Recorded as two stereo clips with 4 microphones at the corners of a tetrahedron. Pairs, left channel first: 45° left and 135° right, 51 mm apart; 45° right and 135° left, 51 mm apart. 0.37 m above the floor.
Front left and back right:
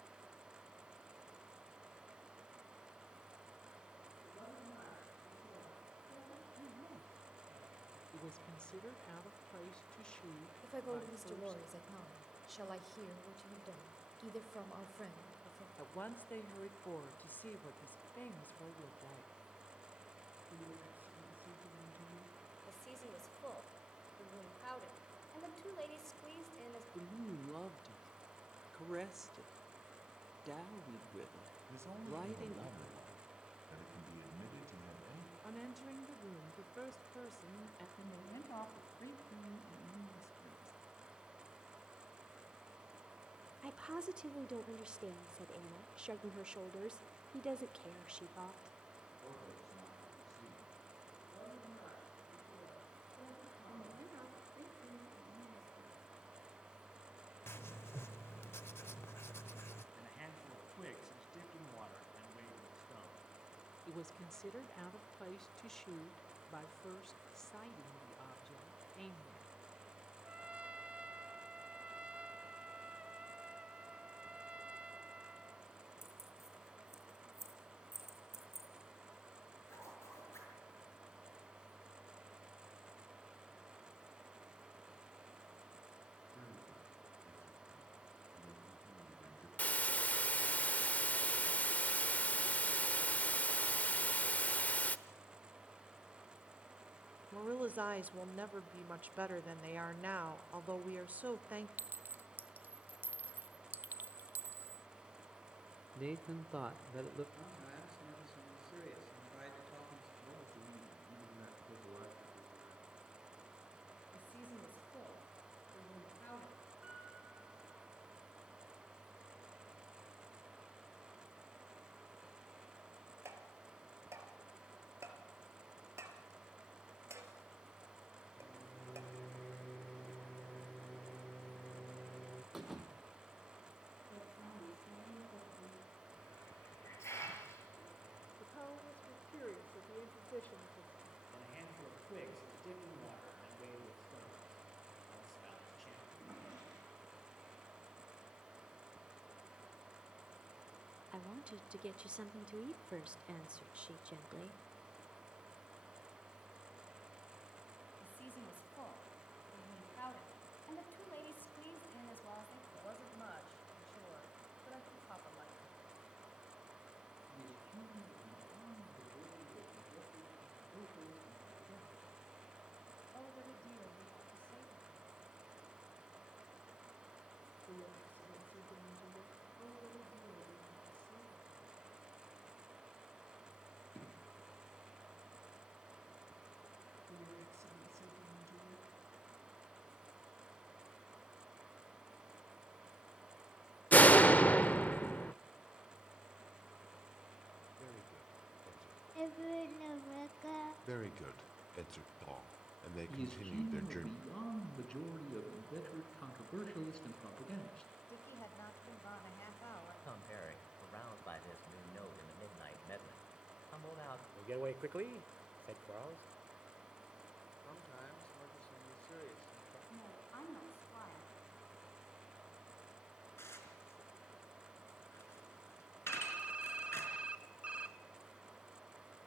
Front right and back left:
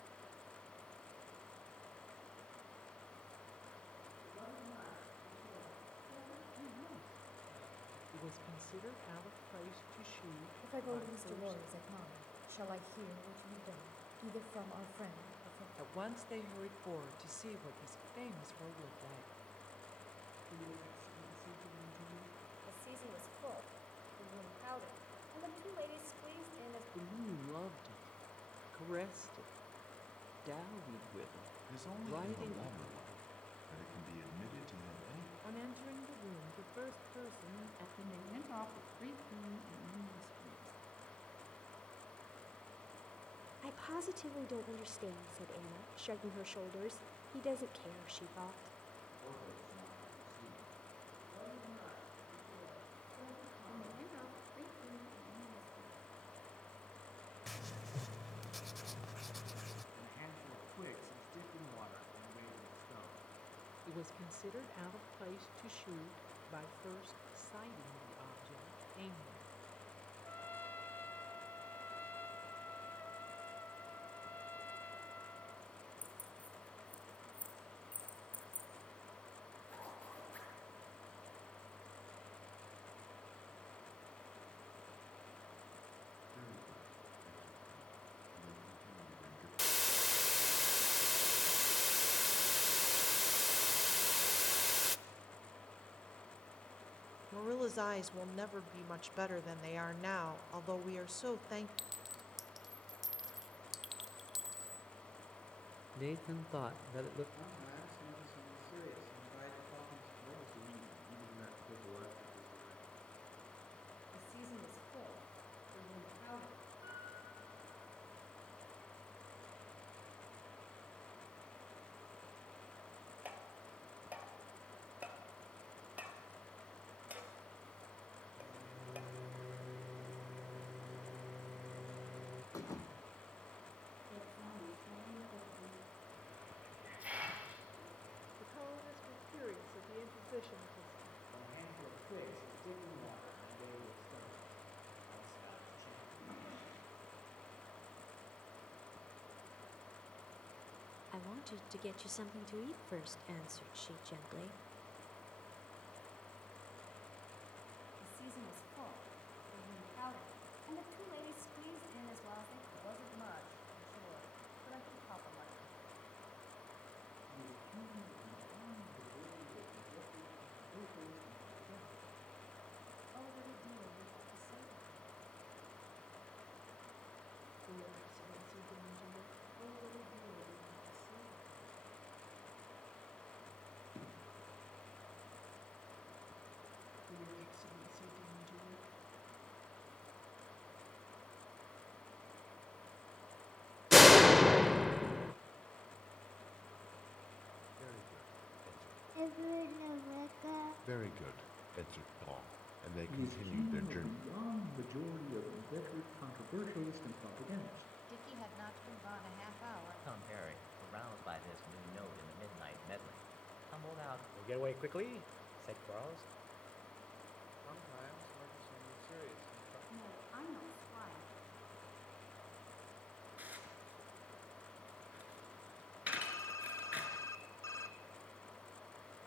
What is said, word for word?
It was considered out of place to shoot. If I go to Mister Lorry's at nine, shall I hear what you have done, either from our friend or from... At once they hurried forward to see what this famous road looked like. The season was full, the room crowded, and the two ladies squeezed in as... Balloon loved it, caressed it, dallied with it. It's only in the lover life that it can be admitted to have any... On entering the room, the first person at the name went off with three clean and many whispers. I positively don't understand, said Anna, shrugging her shoulders. He doesn't care, she thought. And a handful of twigs is dipped in water and weighed with stone. It was considered out of place to shoot by first sighting the object, aiming. Marilla's eyes will never be much better than they are now, although we are so thankful. Nathan thought that it looked... Oh, I asked him to do something serious and tried to talk him to what was the meaning, even that quick electric this time. The season was full. The room crowded. And a handful of twigs was dipped in water and weighed with stones. That's about the chance. I wanted to get you something to eat first, answered she gently. The season was full, the room crowded, and the two ladies squeezed in as well as they could. It wasn't much, I'm sure, but I think Papa liked it. Oh, what a dear we have to say. Your Excellency D'Angelo, oh, what a dear we have to say. Your Excellency D'Angelo. Very good. Very good, answered Paul, and they continued their journey. Beyond the majority of inveterate controversialists and propagandists. Dickie had not been gone a half hour. Tom Perry, aroused by this new note in the midnight medley, tumbled out. We'll get away quickly, said Quarles. Sometimes hard to be serious. No, I'm not a squire.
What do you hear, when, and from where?
4.2 s a woman speaking: 5° left, 9.5 m
6.6 s a man speaking: 150° right, 2.5 m
8.1 s a woman speaking: 5° right, 0.9 m
10.6 s a woman speaking: 135° left, 1.8 m
15.8 s a woman speaking: 60° left, 1.0 m
20.5 s a woman speaking: 175° left, 6 m
22.7 s a woman speaking: 125° left, 1.6 m
26.9 s a woman speaking: 150° left, 0.8 m
31.7 s a man speaking: 140° right, 2.5 m
35.4 s a woman speaking: 140° left, 0.9 m
38.0 s a woman speaking: 35° left, 2.5 m
43.6 s a woman speaking: 170° right, 0.8 m
49.2 s a man speaking: 45° right, 8.5 m
51.2 s a woman speaking: 90° left, 10 m
53.7 s a woman speaking: 125° right, 5 m
57.5 s writing: 45° left, 0.6 m
60.0 s a man speaking: 55° right, 2.5 m
63.9 s a woman speaking: 105° left, 0.8 m
70.2 s a trumpet: 75° right, 0.6 m
76.0 s keys jangling: 15° left, 5 m
79.7 s a zipper: 15° left, 8.5 m
86.3 s a man speaking: 10° left, 6 m
89.6 s a hiss: 45° left, 0.9 m
97.3 s a woman speaking: 120° right, 0.9 m
101.8 s a clink: 140° right, 1.0 m
106.0 s a man speaking: 140° right, 0.8 m
107.3 s a man speaking: 55° right, 7 m
110.2 s a man speaking: 150° right, 4 m
114.1 s a woman speaking: 10° right, 6 m
116.8 s a piano: 150° left, 8.5 m
123.2 s tapping: 165° right, 3 m
128.4 s a microwave: 50° left, 0.7 m
132.5 s a thud: 55° right, 2.5 m
134.1 s a woman speaking: 55° left, 10 m
136.2 s a hiss: 75° left, 4.5 m
138.4 s a woman speaking: 75° left, 1.3 m
141.3 s a man speaking: 45° right, 7.5 m
146.1 s a drawer: 60° right, 7 m
151.1 s a woman speaking: 105° right, 0.8 m
158.0 s a woman speaking: 5° right, 2.5 m
162.7 s a woman speaking: 40° right, 2.5 m
167.3 s a man speaking: 160° left, 7.5 m
173.1 s a woman speaking: 105° left, 3 m
177.7 s a woman speaking: 65° left, 1.8 m
179.6 s a woman speaking: 110° left, 6 m
183.9 s an explosion: 105° left, 5 m
187.1 s a woman speaking: 150° right, 3.5 m
193.9 s a door slam: 50° left, 0.6 m
197.8 s a man speaking: 95° right, 1.1 m
199.2 s singing: 125° left, 0.6 m
200.8 s a man speaking: 30° right, 1.0 m
203.1 s a man speaking: 115° left, 4 m
208.1 s a woman speaking: 60° left, 2 m
210.1 s a man speaking: 80° left, 1.8 m
214.3 s a man speaking: 125° right, 1.0 m
217.7 s a man speaking: 5° right, 1.6 m
219.9 s a woman speaking: 5° left, 4.5 m
223.4 s dishes clattering: 80° left, 4 m
226.1 s typing on a keyboard: 70° right, 1.1 m